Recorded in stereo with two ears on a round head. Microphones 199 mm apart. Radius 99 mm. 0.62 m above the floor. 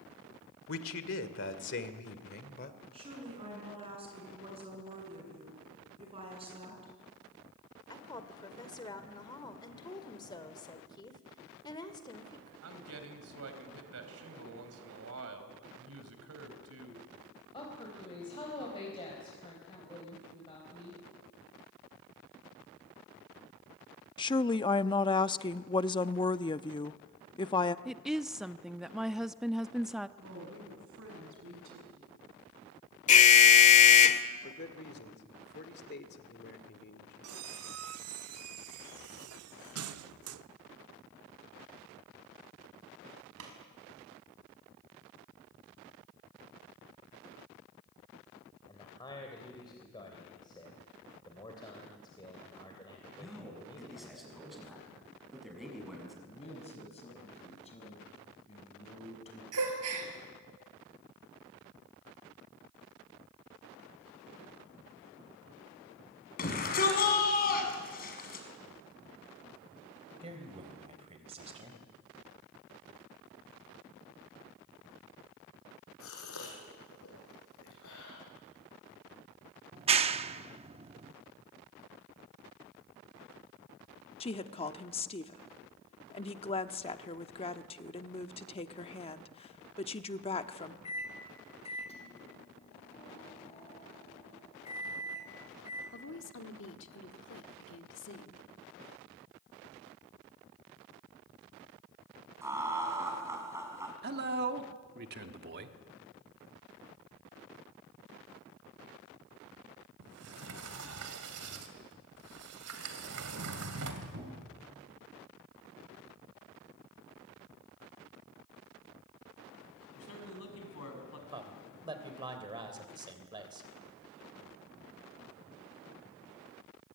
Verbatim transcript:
Which he did that same evening, but... Surely I am not asking what is unworthy of you, if I ask that. I called the professor out in the hall and told him so, said Keith, and asked him if he could... I'm getting so I can hit that shingle once in a while, and use a curve, too. Oh, Hercules, hello, Ajax, cried Count William from the balcony. Surely I am not asking what is unworthy of you, if I... It is something that my husband has been sat... For good reasons, forty states of the American Union. And the higher the duties of the guardian, he said, the more talent and skill and art and activity. No, at least I suppose not. But there may be women's in the men said something to each other in low tones. Very well, my pretty sister. She had called him Stephen, and he glanced at her with gratitude and moved to take her hand, but she drew back from A voice on the beach under the cliff began to sing. Hello, returned the boy. Let me blind your eyes at the same place.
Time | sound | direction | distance
0.7 | a man speaking | 70° left (ahead or behind) | 2 m
2.9 | a woman speaking | 25° right (ahead or behind) | 8 m
7.9 | a woman speaking | 20° left (ahead or behind) | 2.5 m
12.6 | a man speaking | 75° right (ahead or behind) | 3.5 m
17.5 | a woman speaking | 25° left (ahead or behind) | 4 m
24.2 | a woman speaking | 20° left (ahead or behind) | 0.5 m
27.9 | a woman speaking | centre (ahead or behind) | 0.5 m
30.2 | a woman speaking | 65° right (ahead or behind) | 7.5 m
33.1 | an alarm | 35° left (ahead or behind) | 1.6 m
34.4 | a man speaking | 50° left (ahead or behind) | 2.5 m
37.2 | a squeak | 75° right (ahead or behind) | 0.7 m
43.4 | a pop | 75° right (ahead or behind) | 6 m
48.7 | a man speaking | 20° left (ahead or behind) | 3 m
53.2 | a man speaking | centre (ahead or behind) | 6.5 m
56.2 | a man speaking | 30° left (ahead or behind) | 6 m
59.5 | a gasp | 85° right | 5 m
66.4 | a shout | 40° left (ahead or behind) | 6 m
70.2 | a woman speaking | 30° right (ahead or behind) | 4 m
76.0 | a gasp | 70° left (ahead or behind) | 8 m
79.7 | a clap | 25° right (ahead or behind) | 0.6 m
84.2 | a woman speaking | 25° left (ahead or behind) | 1.0 m
90.8 | a microwave | 30° left (ahead or behind) | 4.5 m
95.9 | a woman speaking | 60° left (ahead or behind) | 1.7 m
102.4 | laughter | 15° right (ahead or behind) | 4.5 m
104.0 | a man speaking | 45° right (ahead or behind) | 1.7 m
110.0 | a sliding door | 75° right (ahead or behind) | 3 m
114.1 | a cupboard door | 50° right (ahead or behind) | 6.5 m
119.9 | a man speaking | 70° left (ahead or behind) | 5.5 m
121.3 | a man speaking | 20° right (ahead or behind) | 3 m